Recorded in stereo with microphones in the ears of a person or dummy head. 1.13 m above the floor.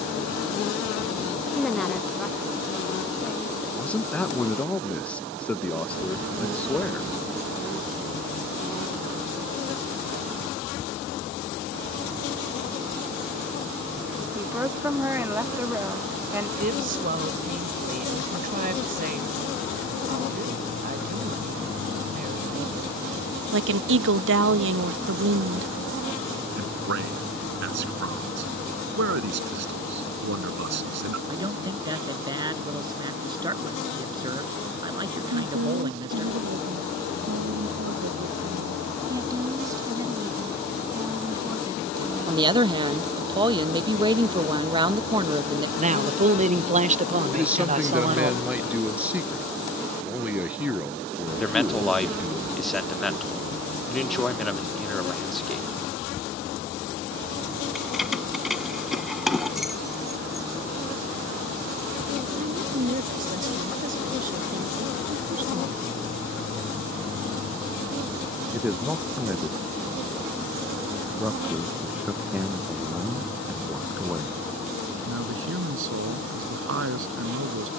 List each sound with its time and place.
1.6 s a woman speaking: 5° left (ahead or behind)
3.6 s a man speaking: 10° left (ahead or behind)
14.3 s a woman speaking: 10° right (ahead or behind)
16.6 s a woman speaking: 50° right (ahead or behind)
23.5 s a woman speaking: 70° right (ahead or behind)
26.6 s a man speaking: 65° right (ahead or behind)
31.3 s a man speaking: 20° right (ahead or behind)
35.3 s a woman speaking: 75° right (ahead or behind)
39.1 s a woman speaking: 20° right (ahead or behind)
42.3 s a woman speaking: 25° right (ahead or behind)
45.8 s a man speaking: 35° right (ahead or behind)
47.3 s a man speaking: 10° right (ahead or behind)
51.4 s a man speaking: 5° left (ahead or behind)
57.8 s keys jangling: centre (ahead or behind)
62.4 s a woman speaking: 45° right (ahead or behind)
68.5 s a man speaking: 5° right (ahead or behind)
75.0 s a man speaking: 75° right (ahead or behind)